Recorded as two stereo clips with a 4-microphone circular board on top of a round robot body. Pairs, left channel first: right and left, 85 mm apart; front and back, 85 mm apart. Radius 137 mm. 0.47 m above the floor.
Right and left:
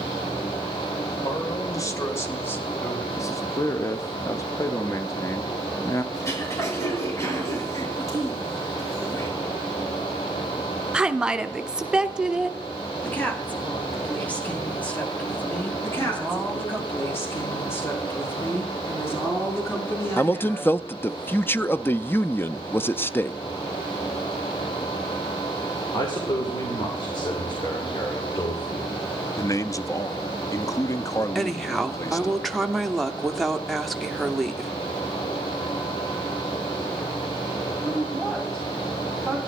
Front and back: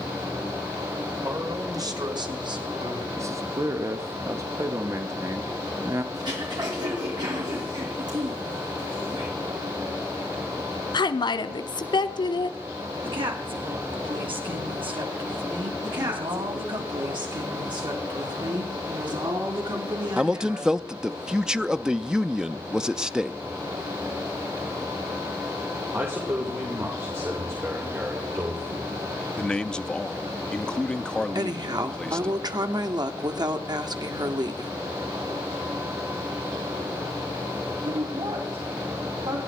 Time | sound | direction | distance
1.2 | a man speaking | 125° right | 2 m
3.1 | a man speaking | 135° right | 1.1 m
6.1 | throat clearing | 145° right | 6.5 m
10.9 | a woman speaking | 10° left | 1.3 m
13.0 | a woman speaking | 165° right | 4 m
15.8 | a woman speaking | 150° right | 7.5 m
20.2 | a man speaking | 110° right | 0.7 m
25.9 | a man speaking | 120° right | 3 m
29.4 | a man speaking | 75° right | 0.8 m
31.4 | a woman speaking | straight behind | 1.6 m
37.8 | a woman speaking | 170° right | 4 m